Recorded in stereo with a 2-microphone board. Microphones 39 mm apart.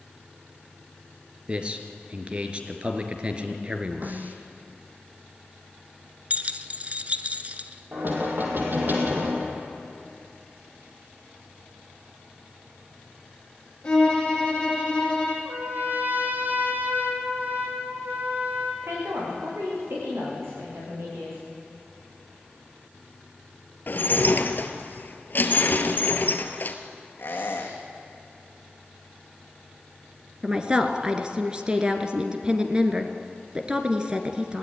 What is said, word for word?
This engaged the public attention everywhere. Pandora, what were you thinking of this way, Epimenides? For myself, I'd as sooner stayed out as an independent member, but Daubeny said that he thought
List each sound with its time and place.
1.5 s a man speaking: 30° right (ahead or behind), 2.5 m
4.0 s a snare drum: 45° right (ahead or behind), 2 m
6.3 s keys jangling: 35° right (ahead or behind), 1.0 m
7.9 s knocking: 55° right (ahead or behind), 4 m
13.8 s a violin: 20° left (ahead or behind), 7.5 m
15.4 s a trumpet: 45° right (ahead or behind), 2.5 m
18.8 s a woman speaking: 80° right, 9.5 m
23.9 s dishes clattering: 55° left (ahead or behind), 1.5 m
27.2 s a squeak: 60° left (ahead or behind), 3.5 m
30.4 s a woman speaking: 25° right (ahead or behind), 1.7 m